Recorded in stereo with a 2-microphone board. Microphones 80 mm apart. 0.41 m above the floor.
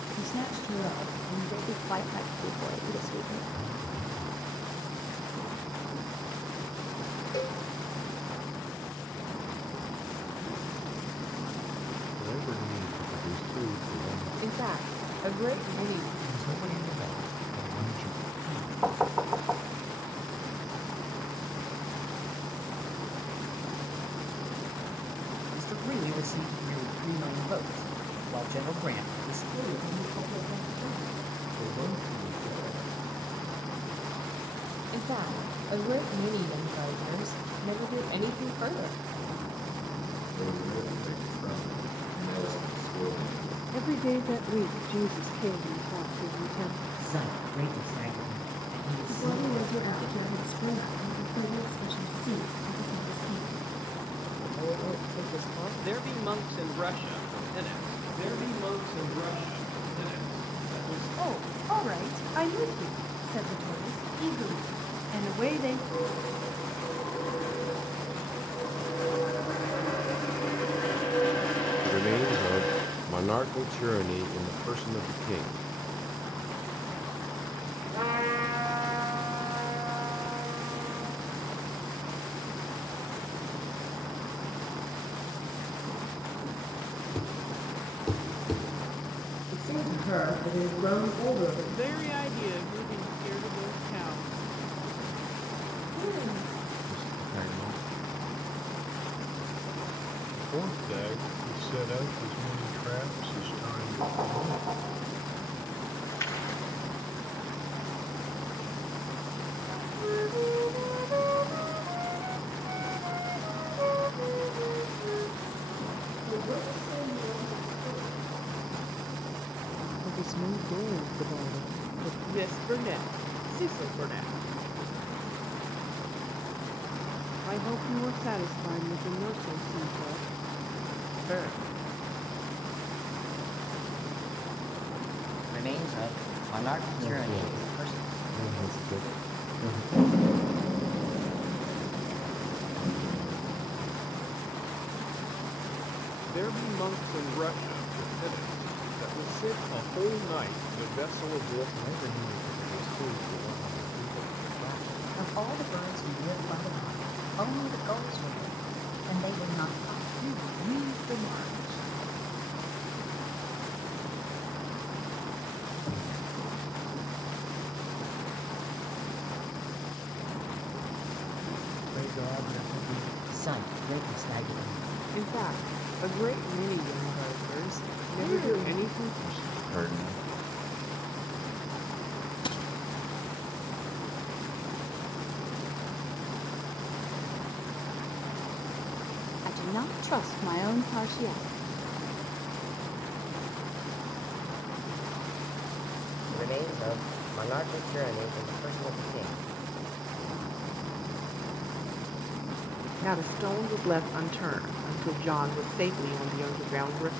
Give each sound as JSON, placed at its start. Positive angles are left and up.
{"t": 0.2, "sound": "a woman speaking", "side_deg": 45, "distance_m": 8.5}
{"t": 1.7, "sound": "a woman speaking", "side_deg": 35, "distance_m": 0.9}
{"t": 3.5, "sound": "a phone buzzing", "side_deg": -15, "distance_m": 1.4}
{"t": 7.3, "sound": "a cowbell", "side_deg": 50, "distance_m": 1.7}
{"t": 12.2, "sound": "a man speaking", "side_deg": 0, "distance_m": 1.2}
{"t": 14.4, "sound": "a woman speaking", "side_deg": -45, "distance_m": 1.9}
{"t": 16.2, "sound": "a man speaking", "side_deg": 0, "distance_m": 2.5}
{"t": 18.8, "sound": "knocking", "side_deg": -15, "distance_m": 0.7}
{"t": 25.5, "sound": "a man speaking", "side_deg": -30, "distance_m": 1.9}
{"t": 29.5, "sound": "a man speaking", "side_deg": -70, "distance_m": 4.0}
{"t": 34.9, "sound": "a woman speaking", "side_deg": -60, "distance_m": 2.0}
{"t": 40.4, "sound": "a man speaking", "side_deg": 40, "distance_m": 7.0}
{"t": 43.7, "sound": "a woman speaking", "side_deg": 20, "distance_m": 0.9}
{"t": 47.0, "sound": "a man speaking", "side_deg": -20, "distance_m": 8.5}
{"t": 49.1, "sound": "a woman speaking", "side_deg": 75, "distance_m": 5.5}
{"t": 54.4, "sound": "a woman speaking", "side_deg": 30, "distance_m": 1.4}
{"t": 55.8, "sound": "a man speaking", "side_deg": -20, "distance_m": 1.2}
{"t": 58.1, "sound": "a man speaking", "side_deg": -20, "distance_m": 9.0}
{"t": 61.2, "sound": "a woman speaking", "side_deg": -10, "distance_m": 2.5}
{"t": 65.9, "sound": "a dropped coin", "side_deg": 15, "distance_m": 9.0}
{"t": 71.8, "sound": "a man speaking", "side_deg": 5, "distance_m": 0.9}
{"t": 77.9, "sound": "a trumpet", "side_deg": -70, "distance_m": 7.0}
{"t": 87.2, "sound": "a thud", "side_deg": 5, "distance_m": 6.0}
{"t": 89.5, "sound": "a woman speaking", "side_deg": 45, "distance_m": 7.0}
{"t": 91.6, "sound": "a woman speaking", "side_deg": 20, "distance_m": 0.8}
{"t": 96.0, "sound": "a man speaking", "side_deg": -65, "distance_m": 3.0}
{"t": 100.3, "sound": "a man speaking", "side_deg": -5, "distance_m": 1.5}
{"t": 104.0, "sound": "knocking", "side_deg": -60, "distance_m": 9.0}
{"t": 106.1, "sound": "a splash", "side_deg": 35, "distance_m": 6.0}
{"t": 109.7, "sound": "a flute", "side_deg": -50, "distance_m": 1.2}
{"t": 116.3, "sound": "a woman speaking", "side_deg": -65, "distance_m": 4.5}
{"t": 120.0, "sound": "a woman speaking", "side_deg": -5, "distance_m": 0.9}
{"t": 122.3, "sound": "a woman speaking", "side_deg": -30, "distance_m": 0.9}
{"t": 127.5, "sound": "a woman speaking", "side_deg": -10, "distance_m": 0.7}
{"t": 131.2, "sound": "a man speaking", "side_deg": -5, "distance_m": 1.2}
{"t": 135.5, "sound": "a man speaking", "side_deg": 5, "distance_m": 2.5}
{"t": 137.0, "sound": "a man speaking", "side_deg": -55, "distance_m": 7.0}
{"t": 139.9, "sound": "a door slam", "side_deg": 0, "distance_m": 7.0}
{"t": 146.3, "sound": "a man speaking", "side_deg": 30, "distance_m": 1.0}
{"t": 151.8, "sound": "a man speaking", "side_deg": 55, "distance_m": 1.3}
{"t": 155.2, "sound": "a woman speaking", "side_deg": 55, "distance_m": 2.5}
{"t": 160.2, "sound": "a woman speaking", "side_deg": -50, "distance_m": 4.5}
{"t": 165.9, "sound": "knocking", "side_deg": 35, "distance_m": 9.5}
{"t": 171.9, "sound": "a man speaking", "side_deg": 50, "distance_m": 2.5}
{"t": 173.3, "sound": "a man speaking", "side_deg": -60, "distance_m": 1.5}
{"t": 175.2, "sound": "a woman speaking", "side_deg": 35, "distance_m": 0.9}
{"t": 178.2, "sound": "a man speaking", "side_deg": -10, "distance_m": 1.5}
{"t": 182.4, "sound": "a dropped coin", "side_deg": 85, "distance_m": 2.0}
{"t": 189.4, "sound": "a woman speaking", "side_deg": 45, "distance_m": 1.1}
{"t": 196.3, "sound": "a man speaking", "side_deg": 30, "distance_m": 2.0}
{"t": 203.0, "sound": "a woman speaking", "side_deg": -20, "distance_m": 1.2}